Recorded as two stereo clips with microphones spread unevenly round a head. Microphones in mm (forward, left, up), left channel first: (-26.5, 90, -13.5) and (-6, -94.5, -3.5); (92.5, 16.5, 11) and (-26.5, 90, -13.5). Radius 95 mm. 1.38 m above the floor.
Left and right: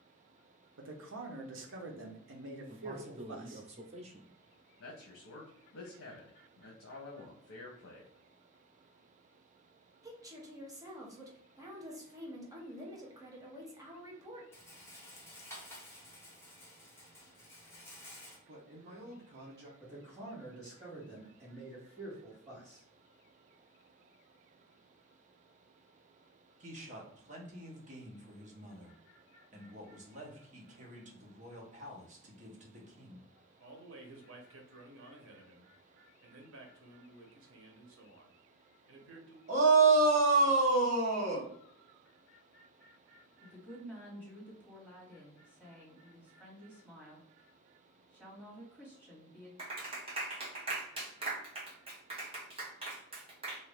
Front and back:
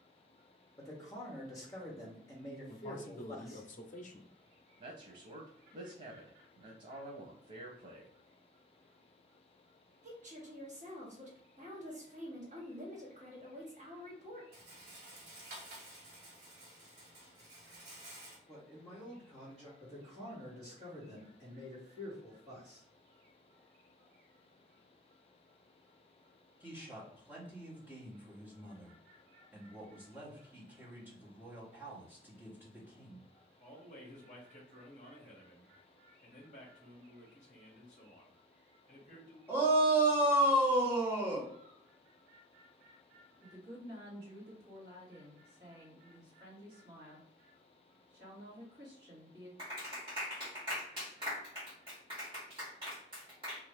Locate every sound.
0.8 s a man speaking: 110° right, 0.8 m
2.7 s a man speaking: 40° right, 0.6 m
4.8 s a man speaking: 110° left, 0.7 m
10.0 s a woman speaking: 155° right, 1.0 m
14.5 s a rattle: 175° left, 0.9 m
18.5 s a man speaking: 120° right, 0.8 m
19.8 s a man speaking: 160° right, 1.5 m
26.6 s a man speaking: 135° right, 1.0 m
33.6 s a man speaking: 85° right, 0.9 m
39.5 s a shout: 135° right, 1.2 m
43.4 s a woman speaking: 165° right, 1.8 m
49.6 s a clap: 145° right, 1.2 m